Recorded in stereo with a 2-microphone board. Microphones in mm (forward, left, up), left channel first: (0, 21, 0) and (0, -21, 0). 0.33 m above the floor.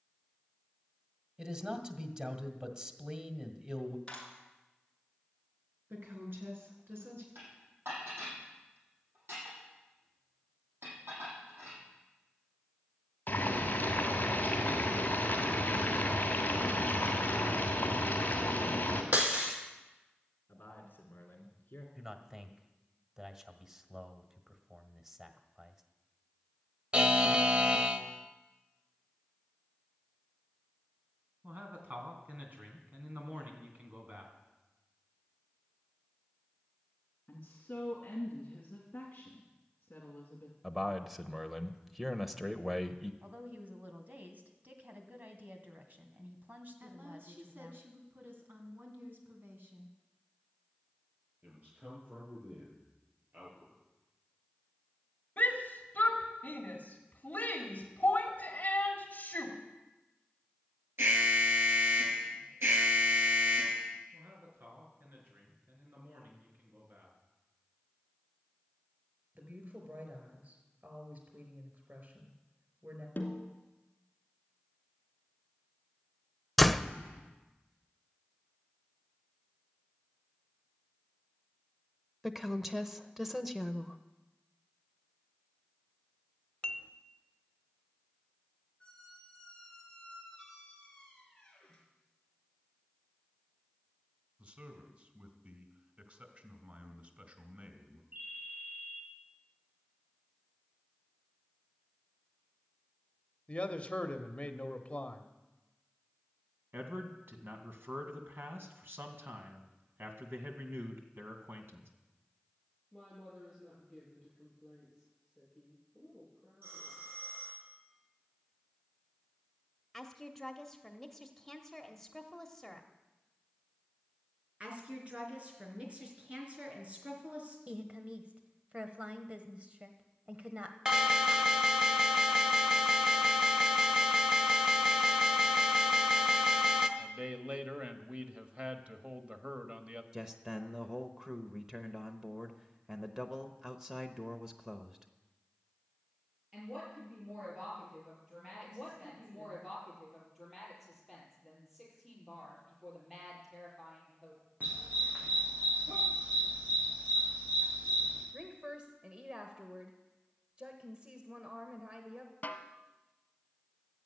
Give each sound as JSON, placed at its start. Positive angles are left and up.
{"t": 1.4, "sound": "a man speaking", "side_deg": -20, "distance_m": 1.8}
{"t": 4.1, "sound": "a clap", "side_deg": 20, "distance_m": 4.0}
{"t": 5.9, "sound": "a woman speaking", "side_deg": -65, "distance_m": 4.5}
{"t": 7.3, "sound": "dishes clattering", "side_deg": -75, "distance_m": 9.0}
{"t": 13.3, "sound": "boiling", "side_deg": 45, "distance_m": 2.5}
{"t": 19.1, "sound": "breaking glass", "side_deg": -60, "distance_m": 4.5}
{"t": 20.5, "sound": "a man speaking", "side_deg": 50, "distance_m": 3.5}
{"t": 21.9, "sound": "a man speaking", "side_deg": -10, "distance_m": 1.6}
{"t": 26.9, "sound": "a buzzer", "side_deg": -25, "distance_m": 0.9}
{"t": 31.4, "sound": "a man speaking", "side_deg": -45, "distance_m": 3.5}
{"t": 37.3, "sound": "a woman speaking", "side_deg": 30, "distance_m": 3.0}
{"t": 40.6, "sound": "a man speaking", "side_deg": -5, "distance_m": 1.0}
{"t": 43.2, "sound": "a woman speaking", "side_deg": -50, "distance_m": 2.5}
{"t": 46.8, "sound": "a woman speaking", "side_deg": -55, "distance_m": 3.0}
{"t": 51.4, "sound": "a man speaking", "side_deg": -45, "distance_m": 7.0}
{"t": 55.4, "sound": "a shout", "side_deg": 40, "distance_m": 1.9}
{"t": 61.0, "sound": "an alarm", "side_deg": -75, "distance_m": 5.5}
{"t": 64.1, "sound": "a man speaking", "side_deg": -65, "distance_m": 5.5}
{"t": 69.3, "sound": "a woman speaking", "side_deg": -55, "distance_m": 4.5}
{"t": 73.2, "sound": "a snare drum", "side_deg": 45, "distance_m": 2.5}
{"t": 76.6, "sound": "a door slam", "side_deg": 0, "distance_m": 0.6}
{"t": 82.2, "sound": "a woman speaking", "side_deg": -5, "distance_m": 0.9}
{"t": 86.6, "sound": "dishes clattering", "side_deg": 30, "distance_m": 1.0}
{"t": 88.8, "sound": "a squeak", "side_deg": 15, "distance_m": 4.0}
{"t": 94.4, "sound": "a man speaking", "side_deg": -40, "distance_m": 2.5}
{"t": 98.1, "sound": "a ringtone", "side_deg": -55, "distance_m": 5.5}
{"t": 103.5, "sound": "a man speaking", "side_deg": 35, "distance_m": 1.1}
{"t": 106.7, "sound": "a man speaking", "side_deg": -65, "distance_m": 2.0}
{"t": 112.9, "sound": "a woman speaking", "side_deg": -15, "distance_m": 8.5}
{"t": 116.6, "sound": "a phone ringing", "side_deg": -65, "distance_m": 6.0}
{"t": 119.9, "sound": "a woman speaking", "side_deg": 5, "distance_m": 1.0}
{"t": 124.6, "sound": "a woman speaking", "side_deg": -30, "distance_m": 4.0}
{"t": 127.7, "sound": "a woman speaking", "side_deg": -35, "distance_m": 1.3}
{"t": 130.8, "sound": "an alarm", "side_deg": -15, "distance_m": 1.0}
{"t": 137.0, "sound": "a man speaking", "side_deg": -30, "distance_m": 1.3}
{"t": 140.1, "sound": "a man speaking", "side_deg": -15, "distance_m": 0.8}
{"t": 146.5, "sound": "a woman speaking", "side_deg": -15, "distance_m": 8.5}
{"t": 148.6, "sound": "a woman speaking", "side_deg": -5, "distance_m": 7.0}
{"t": 154.6, "sound": "a dog barking", "side_deg": -40, "distance_m": 7.5}
{"t": 158.3, "sound": "a woman speaking", "side_deg": -25, "distance_m": 1.4}
{"t": 162.4, "sound": "a snare drum", "side_deg": 50, "distance_m": 1.0}